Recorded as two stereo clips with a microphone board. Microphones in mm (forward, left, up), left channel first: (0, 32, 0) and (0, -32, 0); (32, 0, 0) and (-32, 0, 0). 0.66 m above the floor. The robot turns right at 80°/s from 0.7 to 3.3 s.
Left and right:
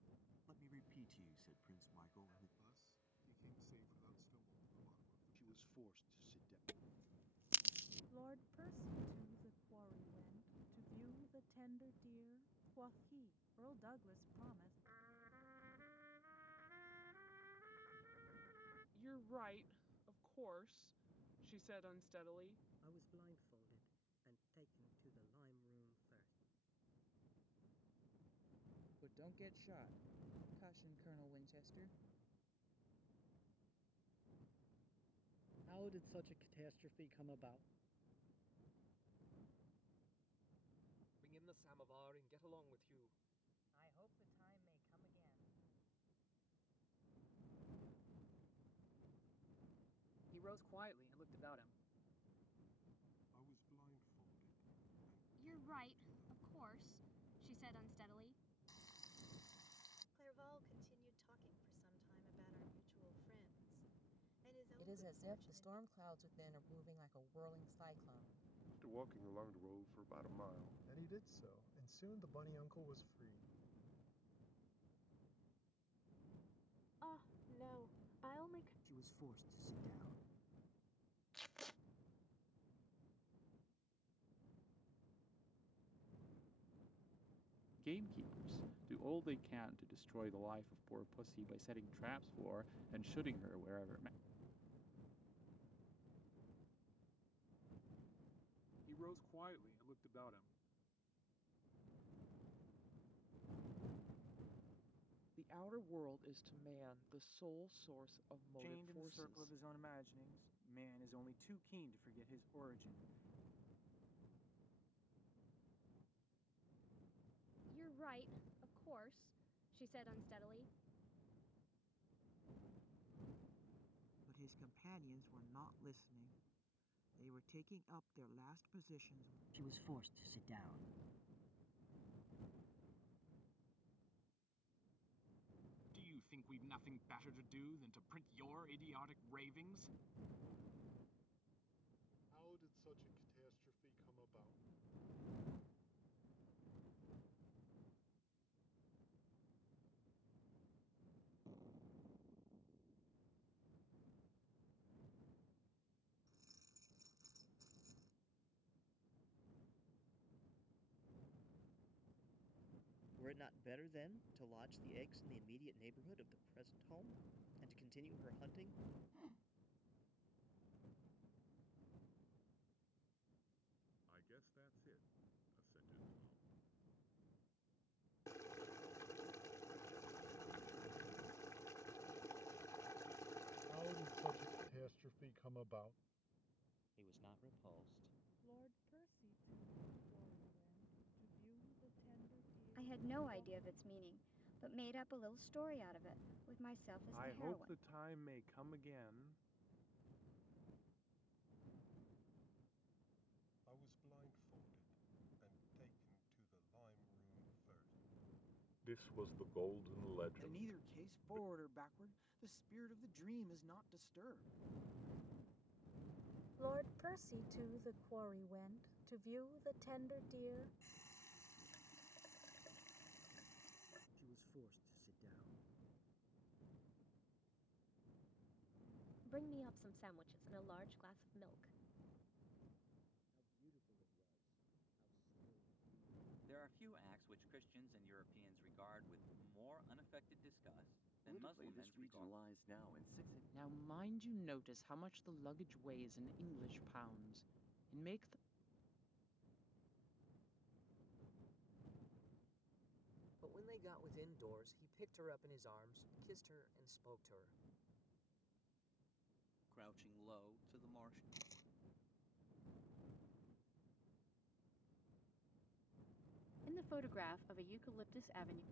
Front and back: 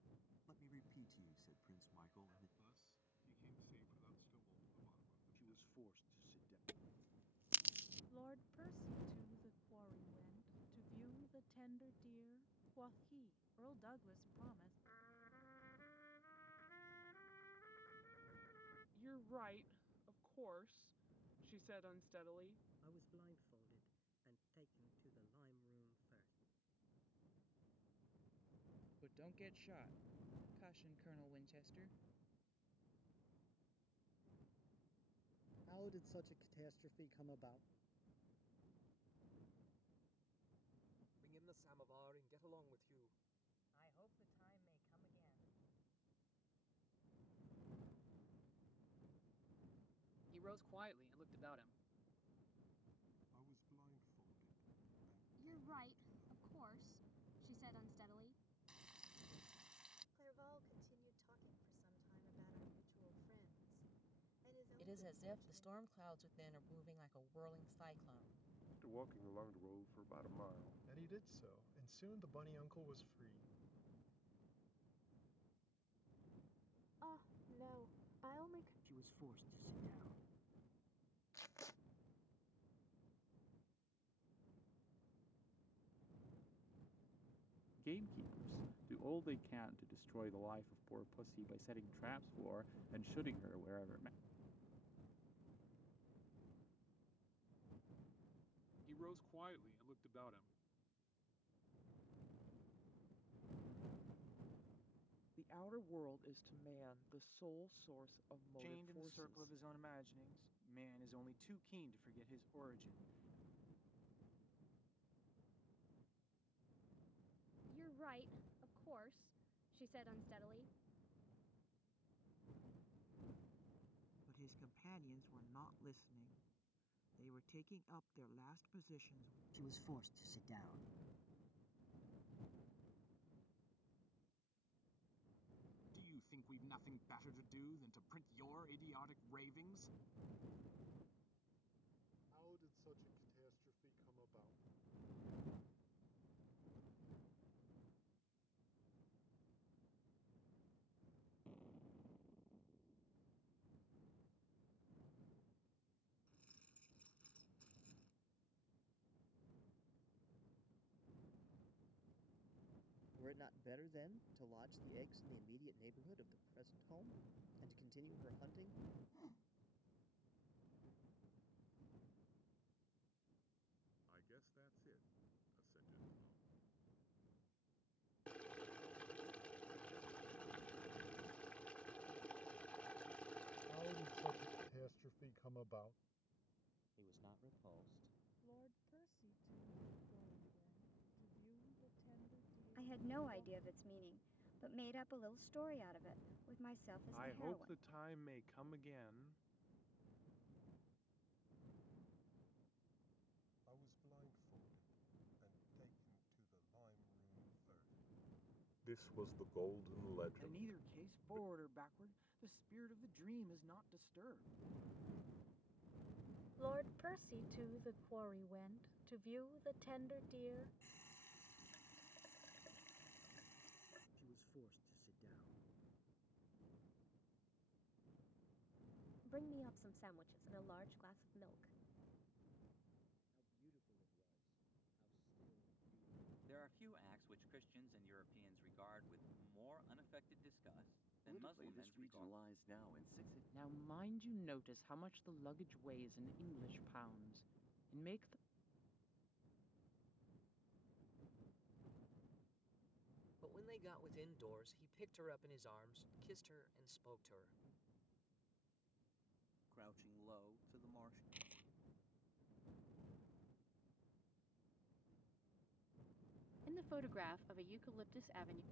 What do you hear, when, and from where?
0.5 s a man speaking: 45° right; by 2.5 s 100° left
2.6 s a man speaking: 120° right; by 5.8 s 60° right
5.3 s a man speaking: 25° left
6.7 s a crack: 135° right
8.1 s a woman speaking: 70° right
14.8 s a trumpet: 45° right
18.9 s a woman speaking: 155° right
22.8 s a man speaking: 130° right
29.0 s a woman speaking: 100° right
35.7 s a man speaking: 25° right
41.2 s a man speaking: 155° right
43.7 s a man speaking: 45° right
50.3 s a man speaking: 105° left
53.3 s a man speaking: 140° left
55.4 s a woman speaking: 170° right
58.7 s frying: 105° left
60.1 s a woman speaking: straight behind
64.8 s a woman speaking: 90° right
68.7 s a man speaking: 10° right
70.9 s a man speaking: 85° left
77.0 s a woman speaking: 155° left
78.8 s a man speaking: 125° left
81.3 s tape being pulled: 5° left
87.8 s a man speaking: 15° right
98.9 s a man speaking: 80° left
105.4 s a woman speaking: 35° right
108.6 s a man speaking: 65° left
117.7 s a woman speaking: 140° left
124.3 s a woman speaking: 50° right
129.5 s a man speaking: 30° right
135.9 s a man speaking: 15° right
142.3 s a man speaking: 170° left
151.5 s an explosion: 70° right
156.3 s keys jangling: 70° right
163.2 s a man speaking: straight behind
169.1 s a whoosh: 20° right
174.1 s a man speaking: 140° right
178.3 s boiling: 65° left
183.7 s a man speaking: 25° right
187.0 s a man speaking: straight behind
188.4 s a woman speaking: 35° left
192.8 s a woman speaking: 40° left
197.1 s a man speaking: 85° right
203.7 s a man speaking: 170° left
208.8 s a man speaking: 30° left
210.4 s a man speaking: 170° left
216.6 s a woman speaking: 115° right
220.8 s a running tap: 50° left
224.2 s a man speaking: 50° right
229.2 s a woman speaking: 25° left
233.3 s a man speaking: 90° right
236.5 s a man speaking: 135° right
241.3 s a man speaking: 45° left
243.5 s a woman speaking: 20° left
253.4 s a man speaking: 90° right
259.7 s a man speaking: 175° right
261.3 s a camera shutter: 115° left
266.7 s a woman speaking: 130° left